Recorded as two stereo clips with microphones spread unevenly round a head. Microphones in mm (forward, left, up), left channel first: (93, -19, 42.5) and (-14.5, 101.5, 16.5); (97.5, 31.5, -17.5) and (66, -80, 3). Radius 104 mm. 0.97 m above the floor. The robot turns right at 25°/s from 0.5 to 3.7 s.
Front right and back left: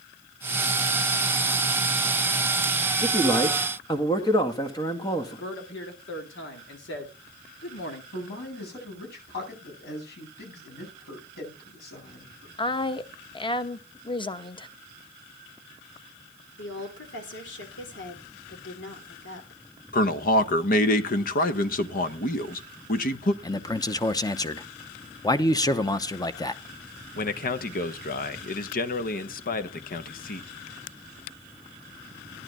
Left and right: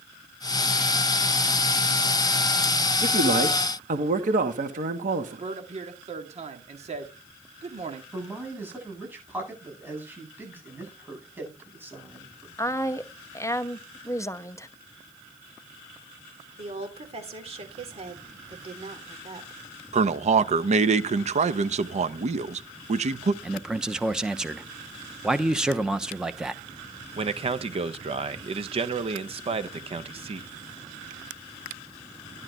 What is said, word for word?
If you like, I will work it off after I'm qualified. Bert appeared a third time and said, "Good morning." Her mind is such a rich pocket that as she digs in it, her head to the side. I am resigned. The old professor shook his head, but did not look up. Colonel Hawker made a contrivance upon wheels, which he put... And the prince's horse answered, "Why do you serve a monster like that?" When a county goes dry, it is generally in spite of the county seat.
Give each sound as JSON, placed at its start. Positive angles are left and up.
{"t": 3.0, "sound": "a man speaking", "azimuth_deg": -140, "distance_m": 1.7}
{"t": 5.3, "sound": "a man speaking", "azimuth_deg": -80, "distance_m": 1.7}
{"t": 8.1, "sound": "a man speaking", "azimuth_deg": -35, "distance_m": 9.0}
{"t": 12.6, "sound": "a woman speaking", "azimuth_deg": 15, "distance_m": 1.0}
{"t": 16.6, "sound": "a woman speaking", "azimuth_deg": -70, "distance_m": 3.5}
{"t": 19.9, "sound": "a man speaking", "azimuth_deg": -85, "distance_m": 0.9}
{"t": 23.4, "sound": "a man speaking", "azimuth_deg": -5, "distance_m": 0.9}
{"t": 27.1, "sound": "a man speaking", "azimuth_deg": -75, "distance_m": 0.9}